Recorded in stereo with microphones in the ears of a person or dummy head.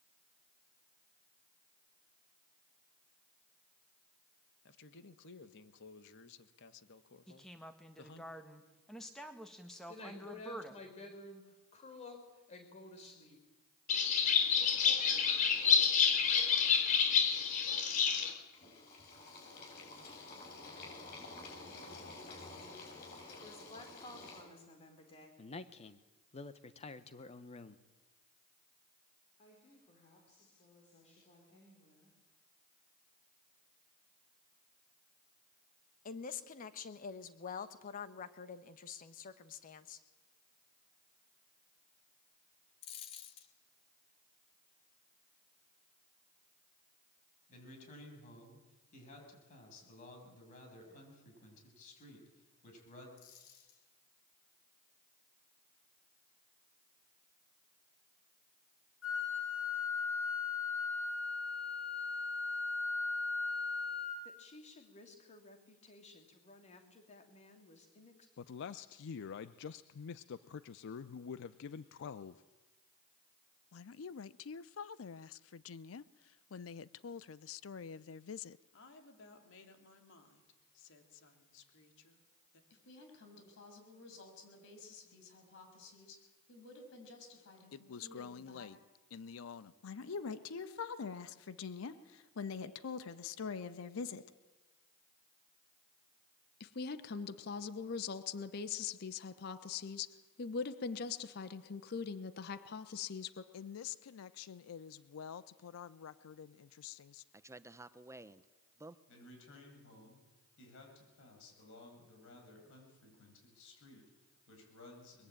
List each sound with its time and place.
4.7 s a man speaking: 65° left (ahead or behind), 1.5 m
7.3 s a woman speaking: centre (ahead or behind), 1.8 m
9.9 s a woman speaking: 30° left (ahead or behind), 4 m
13.9 s a bird: 50° left (ahead or behind), 4 m
18.5 s boiling: 55° left (ahead or behind), 8.5 m
23.4 s a woman speaking: 25° left (ahead or behind), 4.5 m
25.4 s a man speaking: 30° left (ahead or behind), 1.1 m
29.4 s a woman speaking: 35° left (ahead or behind), 5 m
36.0 s a woman speaking: 40° left (ahead or behind), 1.2 m
42.8 s a dropped coin: 25° left (ahead or behind), 1.7 m
47.5 s a man speaking: 50° left (ahead or behind), 8.5 m
53.2 s a dropped coin: 75° left (ahead or behind), 8.5 m
59.0 s a flute: 85° left, 6 m
64.2 s a woman speaking: 30° left (ahead or behind), 3 m
68.4 s a man speaking: 60° left (ahead or behind), 0.6 m
73.7 s a woman speaking: 70° left (ahead or behind), 0.7 m
78.7 s a woman speaking: 75° left (ahead or behind), 3.5 m
82.7 s a woman speaking: 75° left (ahead or behind), 7 m
87.7 s a man speaking: 80° left, 0.8 m
89.8 s a woman speaking: 70° left (ahead or behind), 1.2 m
96.6 s a woman speaking: 60° left (ahead or behind), 1.2 m
103.5 s a woman speaking: 80° left, 0.6 m
107.3 s a man speaking: 10° right (ahead or behind), 1.0 m
109.1 s a man speaking: 80° left, 9 m